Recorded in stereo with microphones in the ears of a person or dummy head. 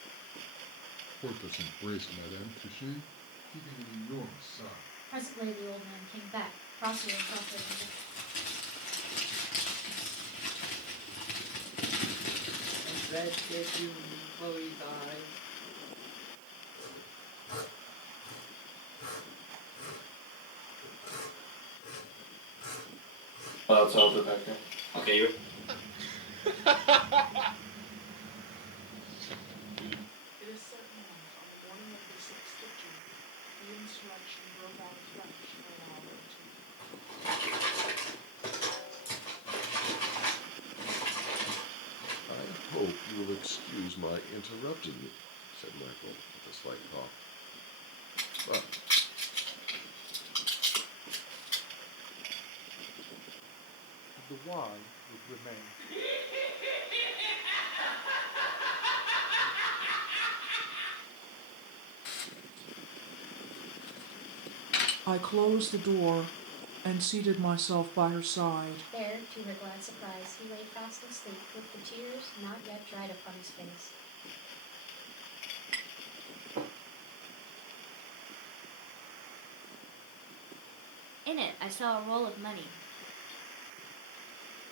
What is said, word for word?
Porthos embraced Madame Touchet, giving an enormous sigh. Presently the old man came back, crossly across their position. That get you Chloe's eyes. Oh, it's all back there. Okay, you. It is certain that on the morning of the sixth of June, the insurrection broke out afresh for an hour or two. I hope you will excuse my interrupting you, said Michael with a slight cough. But the why would remain. I closed the door and seated myself by her side. There, to her glad surprise, he lay fast asleep, with the tears not yet dried upon his face. In it, I saw a roll of money.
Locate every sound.
1.2 s a man speaking: 5° left (ahead or behind), 0.8 m; by 4.9 s 15° left (ahead or behind), 2 m
5.1 s a woman speaking: 10° right (ahead or behind), 5 m
6.8 s crumpling: 25° left (ahead or behind), 1.0 m
12.8 s a woman speaking: 10° right (ahead or behind), 5 m
16.8 s sawing: 30° left (ahead or behind), 2 m
23.7 s an alarm: 30° left (ahead or behind), 3 m
25.4 s laughter: 35° right (ahead or behind), 0.9 m
30.4 s a woman speaking: 5° right (ahead or behind), 4 m
36.8 s a drawer: 20° left (ahead or behind), 3.5 m
42.3 s a man speaking: 50° left (ahead or behind), 0.7 m
48.2 s a crack: 10° left (ahead or behind), 6 m
54.2 s a man speaking: 30° left (ahead or behind), 0.8 m
55.8 s laughter: 20° left (ahead or behind), 4 m
62.0 s dishes clattering: 45° left (ahead or behind), 0.7 m
65.1 s a woman speaking: 70° right (ahead or behind), 0.7 m
68.9 s a woman speaking: 10° left (ahead or behind), 5.5 m
75.7 s tapping: 35° right (ahead or behind), 1.3 m
81.3 s a woman speaking: 75° right (ahead or behind), 1.4 m